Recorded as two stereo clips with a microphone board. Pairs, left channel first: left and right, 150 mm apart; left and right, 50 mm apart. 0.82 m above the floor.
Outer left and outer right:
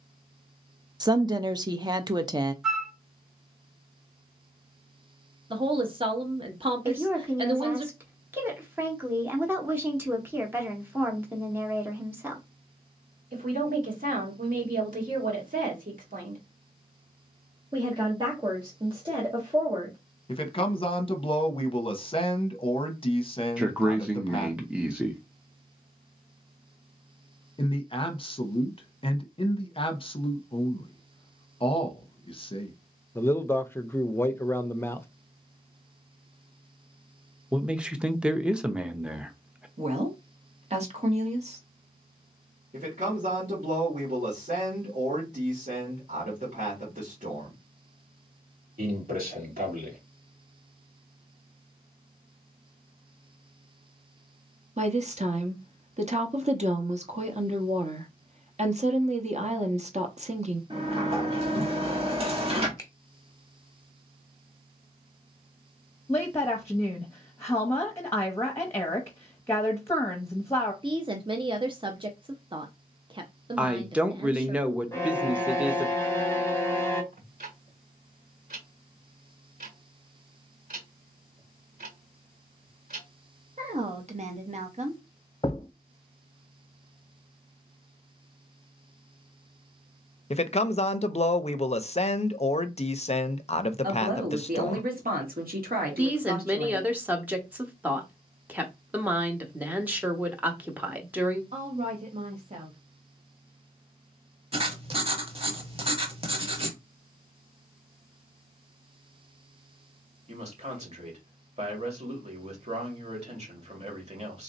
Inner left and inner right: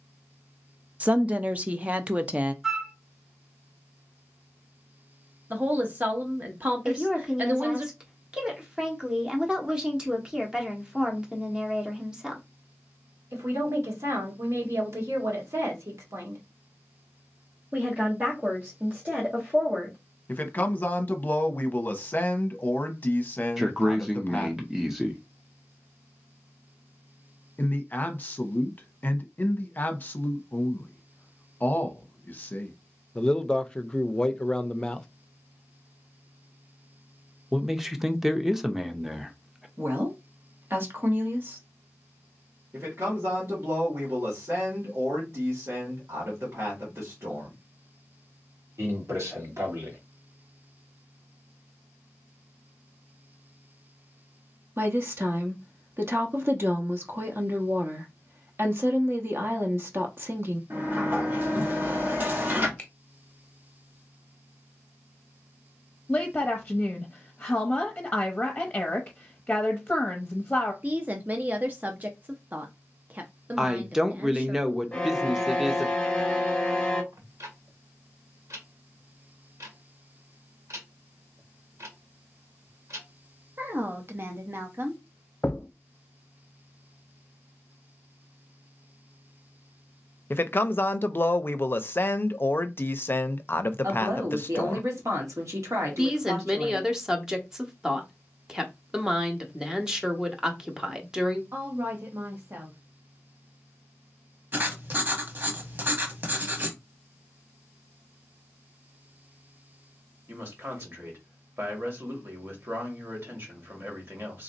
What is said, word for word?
Some dinners he had to attend. The whole is solemn and pompous, if your opinion and the winds asked, give it frankly and without wishing to appear better informed than the narrator himself. If we don't make a sound, we may be able to hear what it says, he explained. We had gone backwards instead of forward. If it comes on to blow, we will ascend or descend. Check raising made easy. In the absolute and in the absolute only, all is safe. The little doctor grew white around the mouth. What makes you think there is a man there? Well, asked Cornelius. If it comes on to blow, we will ascend or descend out of the path of the storm. Impresentable. By this time, the top of the dome was quite under water, and suddenly the island stopped sinking. Late that afternoon, Helma and Ivra and Eric gathered ferns and flowers. These and many other subjects of thought kept the mind I don't of really know what business it is of... Well, demanded Malcolm. If it comes on to blow, we will ascend or descend out of the a path of the storm. The only response when she tried. These and many other subjects of thought kept the mind of Nan Sherwood occupied during... I'll write it myself. You must concentrate by resolutely withdrawing your attention from everything else.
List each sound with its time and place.
1.0 s a woman speaking: 30° right (ahead or behind), 0.5 m
2.6 s a flute: 5° right (ahead or behind), 0.8 m
5.5 s a woman speaking: 35° right (ahead or behind), 1.1 m
6.8 s a woman speaking: 15° right (ahead or behind), 1.2 m
13.3 s a woman speaking: 65° right (ahead or behind), 1.8 m
17.7 s a woman speaking: 35° right (ahead or behind), 1.4 m
20.3 s a man speaking: 35° left (ahead or behind), 0.8 m
23.6 s a man speaking: 5° right (ahead or behind), 0.6 m
27.6 s a man speaking: 35° left (ahead or behind), 0.8 m
33.1 s a man speaking: 15° left (ahead or behind), 0.5 m
37.5 s a man speaking: 5° right (ahead or behind), 0.6 m
39.8 s a woman speaking: 45° right (ahead or behind), 1.2 m
42.7 s a man speaking: 50° right (ahead or behind), 2 m
48.8 s a man speaking: 70° right (ahead or behind), 2 m
54.8 s a woman speaking: 50° right (ahead or behind), 0.9 m
60.7 s a sliding door: 40° right (ahead or behind), 1.5 m
62.8 s a finger snap: 25° left (ahead or behind), 1.0 m
66.1 s a woman speaking: 15° left (ahead or behind), 0.8 m
70.8 s a woman speaking: 35° right (ahead or behind), 0.5 m
73.6 s a woman speaking: 10° right (ahead or behind), 0.7 m
74.9 s a violin: 20° left (ahead or behind), 1.1 m
77.1 s ticking: 75° right (ahead or behind), 1.9 m
83.6 s a woman speaking: 50° right (ahead or behind), 0.8 m
85.4 s a thud: 35° left (ahead or behind), 0.6 m
90.3 s a man speaking: 45° left (ahead or behind), 0.5 m
93.8 s a woman speaking: 75° right (ahead or behind), 1.5 m
96.0 s a woman speaking: 10° right (ahead or behind), 1.0 m
101.5 s a woman speaking: 50° right (ahead or behind), 1.0 m
104.5 s writing: 40° right (ahead or behind), 0.8 m
110.3 s a man speaking: 45° right (ahead or behind), 1.9 m